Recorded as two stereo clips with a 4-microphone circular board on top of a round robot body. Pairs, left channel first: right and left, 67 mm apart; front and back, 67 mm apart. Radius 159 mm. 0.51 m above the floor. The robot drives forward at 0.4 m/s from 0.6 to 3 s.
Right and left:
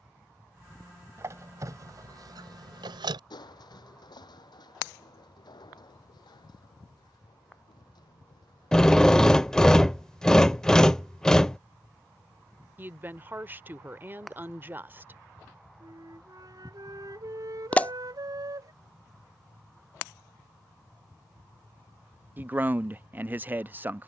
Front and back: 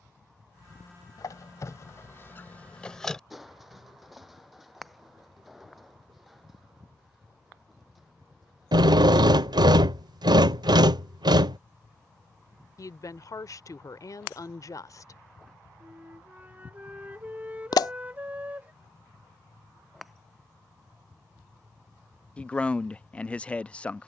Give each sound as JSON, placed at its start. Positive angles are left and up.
{"t": 1.2, "sound": "a squeak", "azimuth_deg": 40}
{"t": 3.3, "sound": "crushing", "azimuth_deg": -90}
{"t": 8.7, "sound": "a drill", "azimuth_deg": -170}
{"t": 12.8, "sound": "a woman speaking", "azimuth_deg": 30}
{"t": 15.8, "sound": "a flute", "azimuth_deg": 115}
{"t": 17.7, "sound": "a pop", "azimuth_deg": -20}
{"t": 22.4, "sound": "a man speaking", "azimuth_deg": 55}